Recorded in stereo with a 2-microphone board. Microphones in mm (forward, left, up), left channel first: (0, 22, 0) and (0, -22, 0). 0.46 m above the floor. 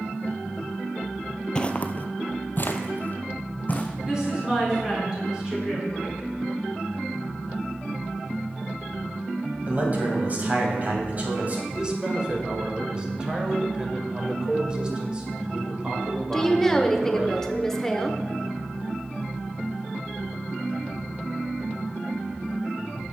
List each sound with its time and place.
1.6 s footsteps: 20° left (ahead or behind), 0.6 m; by 3.9 s 40° left (ahead or behind), 1.7 m
4.0 s a woman speaking: 20° right (ahead or behind), 4.5 m
9.7 s a man speaking: 40° right (ahead or behind), 2.5 m
11.8 s a man speaking: 20° right (ahead or behind), 1.9 m
16.3 s a woman speaking: 10° left (ahead or behind), 1.0 m